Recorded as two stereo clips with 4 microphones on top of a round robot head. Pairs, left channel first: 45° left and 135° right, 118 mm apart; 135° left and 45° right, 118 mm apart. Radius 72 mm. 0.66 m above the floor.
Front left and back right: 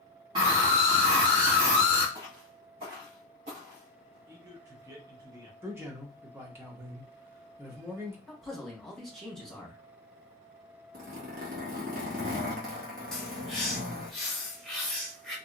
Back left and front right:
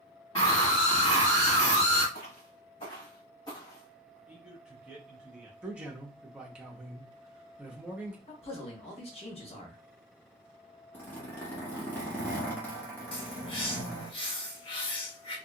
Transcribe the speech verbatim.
Eager to get into the act. True, General, replied Calhoun. But if Morgan... How puzzling all these changes are.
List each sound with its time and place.
0.3 s a scream: straight behind, 1.7 m
2.1 s footsteps: 175° left, 2 m; by 4.2 s 155° right, 1.4 m
4.3 s a man speaking: 115° right, 1.1 m
5.6 s a man speaking: 105° right, 0.9 m
8.3 s a man speaking: 130° left, 1.3 m
10.9 s a zipper: 150° right, 1.4 m
13.1 s a bird: 130° left, 1.1 m